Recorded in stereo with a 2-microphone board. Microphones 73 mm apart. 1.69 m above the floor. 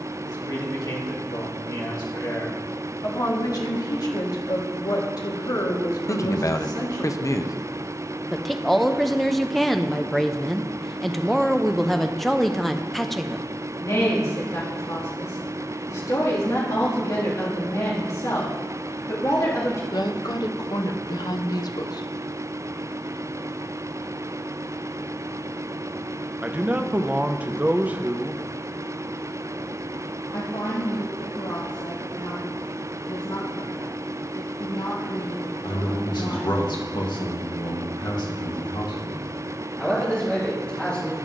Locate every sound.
0.2 s a man speaking: 70° left (ahead or behind), 2.5 m
3.0 s a woman speaking: 60° left (ahead or behind), 1.7 m
6.1 s a man speaking: 45° left (ahead or behind), 0.6 m
8.3 s a woman speaking: centre (ahead or behind), 0.5 m
13.8 s a woman speaking: 50° left (ahead or behind), 3 m
19.9 s a woman speaking: 65° left (ahead or behind), 0.9 m
26.4 s a man speaking: 20° right (ahead or behind), 0.7 m
30.3 s a woman speaking: 65° left (ahead or behind), 1.3 m
35.6 s a man speaking: 85° left, 2 m
39.8 s a man speaking: 15° left (ahead or behind), 3.5 m